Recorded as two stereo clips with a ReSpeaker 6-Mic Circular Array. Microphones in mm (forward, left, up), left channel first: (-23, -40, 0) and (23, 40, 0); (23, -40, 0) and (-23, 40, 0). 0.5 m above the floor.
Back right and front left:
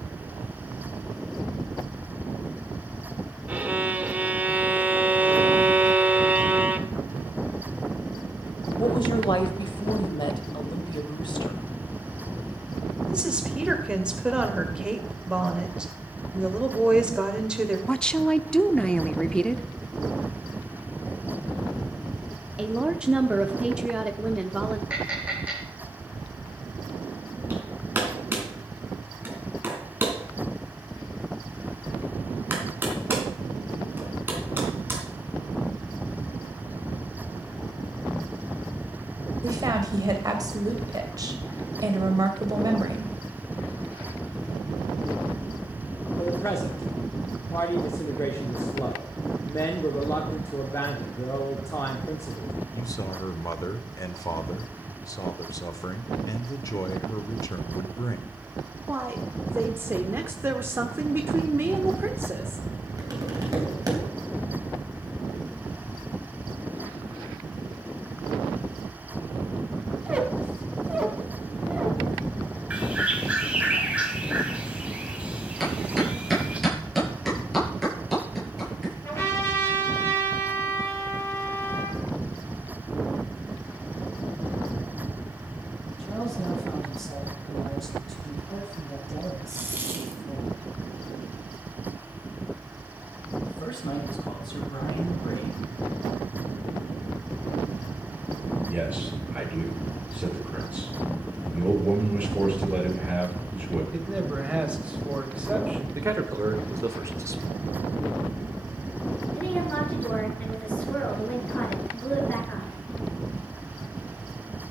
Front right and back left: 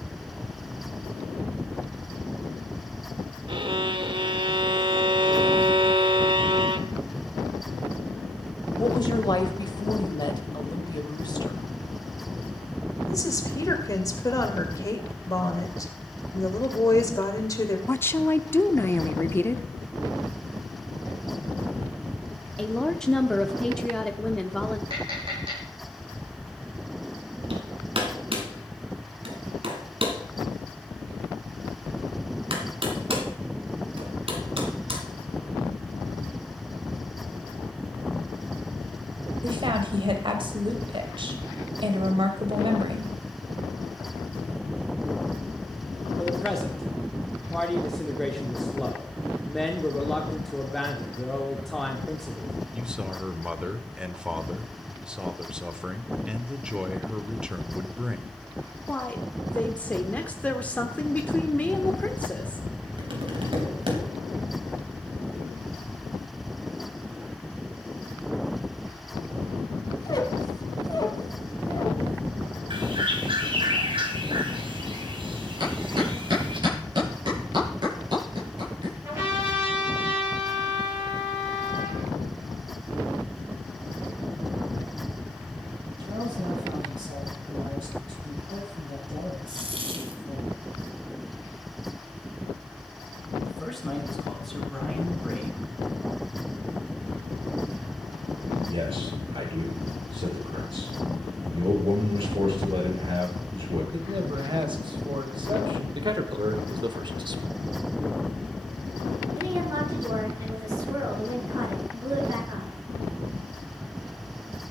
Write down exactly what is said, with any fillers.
What was your life before you met Olympia Brewster? Missus Peterkins put on her cape bonnet, and the little boys got into their... What shall I do? Naomi repeated. A large number of patriotic women volunteered. We found he had absolute pitch and a remarkable memory. For the present, party disintegration was slow. Men were reluctant to abandon their old-time principles. You saw her mother and father, saw their suffering, and the joy her return would bring. Why, they'd say next there was something between me and the princess. Yes, I do, said the prince. The old woman was forced to let him have his way. It never asks for exception. The caterpillar was the first to swim. Then he unlocked the door, and with a swirl, the wind caught it and blew it back on.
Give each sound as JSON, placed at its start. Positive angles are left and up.
{"t": 3.5, "sound": "a violin", "azimuth_deg": 130, "distance_m": 0.7}
{"t": 8.8, "sound": "a woman speaking", "azimuth_deg": -95, "distance_m": 2.0}
{"t": 13.1, "sound": "a woman speaking", "azimuth_deg": -15, "distance_m": 2.0}
{"t": 17.9, "sound": "a woman speaking", "azimuth_deg": -50, "distance_m": 0.7}
{"t": 22.6, "sound": "a woman speaking", "azimuth_deg": 10, "distance_m": 0.9}
{"t": 24.9, "sound": "tapping", "azimuth_deg": 135, "distance_m": 8.0}
{"t": 27.5, "sound": "hammering", "azimuth_deg": 125, "distance_m": 3.0}
{"t": 39.4, "sound": "a woman speaking", "azimuth_deg": 100, "distance_m": 2.0}
{"t": 46.2, "sound": "a man speaking", "azimuth_deg": -145, "distance_m": 1.4}
{"t": 52.7, "sound": "a man speaking", "azimuth_deg": -160, "distance_m": 1.1}
{"t": 58.9, "sound": "a woman speaking", "azimuth_deg": 5, "distance_m": 1.1}
{"t": 63.0, "sound": "tapping", "azimuth_deg": 105, "distance_m": 3.5}
{"t": 70.0, "sound": "a squeak", "azimuth_deg": -15, "distance_m": 1.4}
{"t": 72.7, "sound": "a bird", "azimuth_deg": 135, "distance_m": 2.5}
{"t": 75.6, "sound": "a clap", "azimuth_deg": 150, "distance_m": 9.0}
{"t": 79.0, "sound": "a trumpet", "azimuth_deg": 175, "distance_m": 8.5}
{"t": 86.0, "sound": "a man speaking", "azimuth_deg": 150, "distance_m": 9.0}
{"t": 89.5, "sound": "a dropped coin", "azimuth_deg": 125, "distance_m": 2.5}
{"t": 93.5, "sound": "a man speaking", "azimuth_deg": -150, "distance_m": 6.0}
{"t": 98.7, "sound": "a man speaking", "azimuth_deg": 135, "distance_m": 9.5}
{"t": 103.9, "sound": "a man speaking", "azimuth_deg": 135, "distance_m": 2.5}
{"t": 106.0, "sound": "a man speaking", "azimuth_deg": 110, "distance_m": 1.4}
{"t": 109.3, "sound": "a woman speaking", "azimuth_deg": 170, "distance_m": 7.0}